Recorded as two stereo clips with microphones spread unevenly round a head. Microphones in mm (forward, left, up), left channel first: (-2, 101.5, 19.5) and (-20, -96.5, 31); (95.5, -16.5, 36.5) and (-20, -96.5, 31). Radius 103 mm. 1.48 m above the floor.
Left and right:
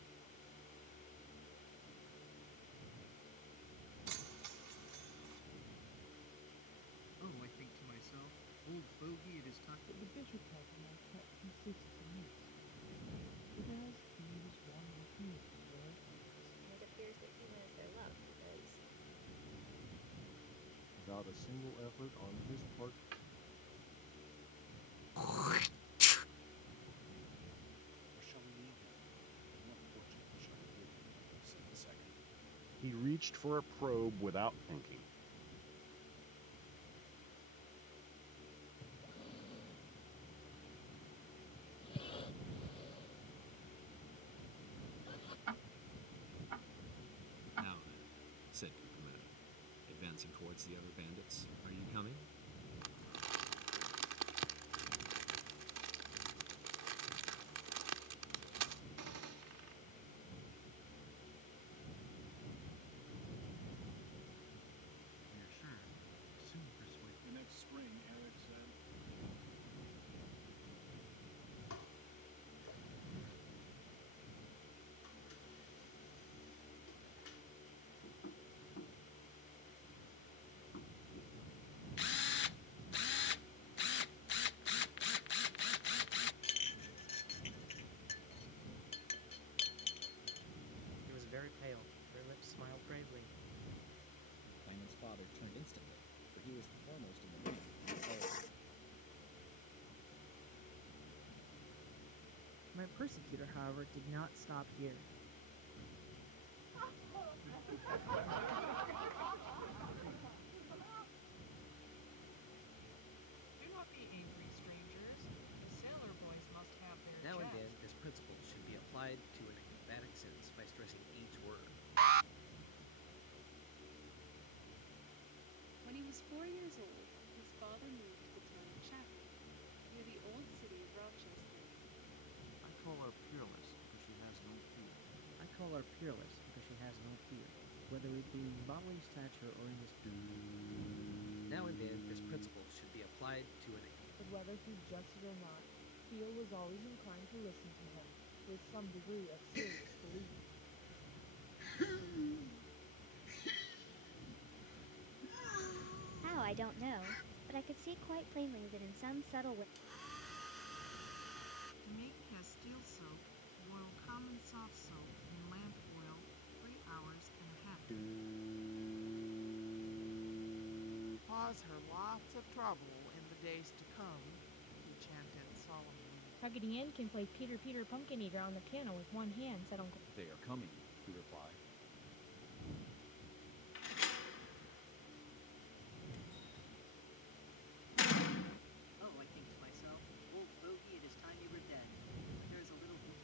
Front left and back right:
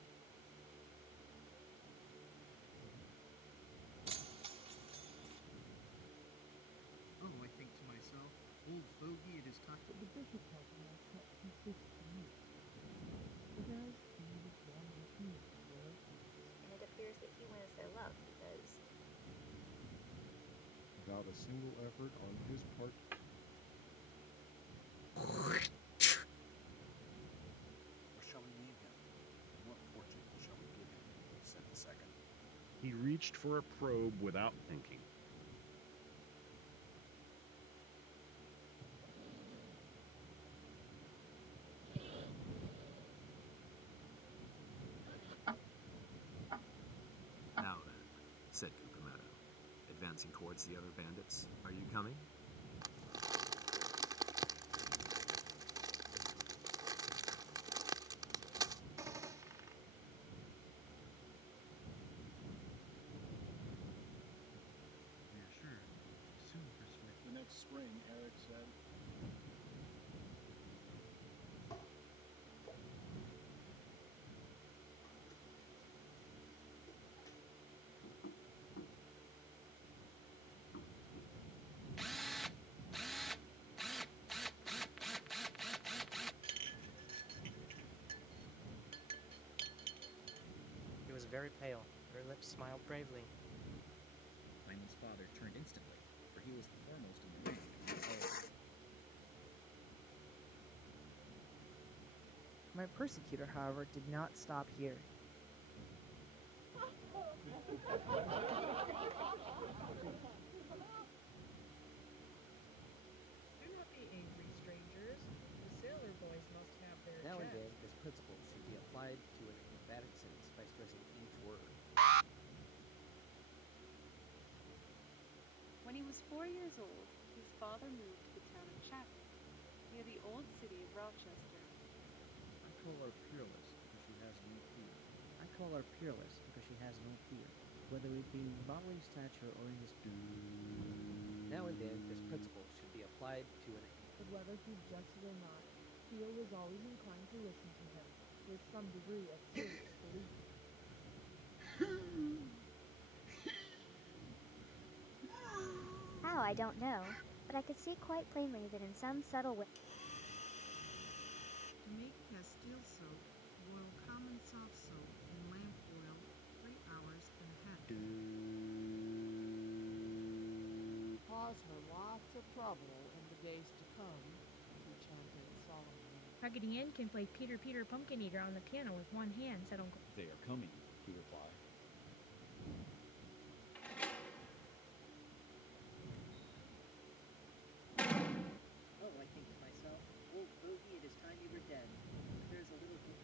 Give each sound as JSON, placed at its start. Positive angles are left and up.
{"t": 4.1, "sound": "keys jangling", "azimuth_deg": -95}
{"t": 7.2, "sound": "a man speaking", "azimuth_deg": 35}
{"t": 9.9, "sound": "a woman speaking", "azimuth_deg": 140}
{"t": 16.6, "sound": "a woman speaking", "azimuth_deg": -40}
{"t": 21.0, "sound": "a man speaking", "azimuth_deg": 10}
{"t": 23.1, "sound": "a cupboard door", "azimuth_deg": -70}
{"t": 25.2, "sound": "throat clearing", "azimuth_deg": 60}
{"t": 28.1, "sound": "a man speaking", "azimuth_deg": -35}
{"t": 32.8, "sound": "a man speaking", "azimuth_deg": -165}
{"t": 38.8, "sound": "breathing", "azimuth_deg": 155}
{"t": 45.5, "sound": "ticking", "azimuth_deg": -85}
{"t": 47.6, "sound": "a man speaking", "azimuth_deg": -35}
{"t": 52.8, "sound": "crumpling", "azimuth_deg": -80}
{"t": 59.0, "sound": "a gunshot", "azimuth_deg": -75}
{"t": 65.3, "sound": "a man speaking", "azimuth_deg": 55}
{"t": 67.2, "sound": "a man speaking", "azimuth_deg": -85}
{"t": 71.7, "sound": "dishes clattering", "azimuth_deg": 110}
{"t": 78.0, "sound": "knocking", "azimuth_deg": 40}
{"t": 82.0, "sound": "a drill", "azimuth_deg": 125}
{"t": 86.4, "sound": "a clink", "azimuth_deg": 150}
{"t": 91.1, "sound": "a man speaking", "azimuth_deg": -55}
{"t": 94.7, "sound": "a man speaking", "azimuth_deg": 20}
{"t": 97.4, "sound": "crushing", "azimuth_deg": 30}
{"t": 102.7, "sound": "a man speaking", "azimuth_deg": -55}
{"t": 106.7, "sound": "laughter", "azimuth_deg": -90}
{"t": 113.6, "sound": "a woman speaking", "azimuth_deg": 80}
{"t": 117.2, "sound": "a man speaking", "azimuth_deg": 110}
{"t": 122.0, "sound": "an alarm", "azimuth_deg": -140}
{"t": 125.8, "sound": "a woman speaking", "azimuth_deg": -40}
{"t": 132.6, "sound": "a man speaking", "azimuth_deg": 75}
{"t": 135.4, "sound": "a man speaking", "azimuth_deg": -135}
{"t": 140.0, "sound": "singing", "azimuth_deg": 40}
{"t": 141.5, "sound": "a man speaking", "azimuth_deg": 125}
{"t": 144.2, "sound": "a woman speaking", "azimuth_deg": 150}
{"t": 149.6, "sound": "a gasp", "azimuth_deg": 125}
{"t": 156.2, "sound": "a woman speaking", "azimuth_deg": -40}
{"t": 159.8, "sound": "a hair dryer", "azimuth_deg": -5}
{"t": 161.8, "sound": "a woman speaking", "azimuth_deg": 65}
{"t": 167.9, "sound": "singing", "azimuth_deg": 10}
{"t": 171.3, "sound": "a woman speaking", "azimuth_deg": 95}
{"t": 176.4, "sound": "a woman speaking", "azimuth_deg": 20}
{"t": 180.1, "sound": "a man speaking", "azimuth_deg": 0}
{"t": 183.8, "sound": "a door slam", "azimuth_deg": 120}
{"t": 189.0, "sound": "a man speaking", "azimuth_deg": 85}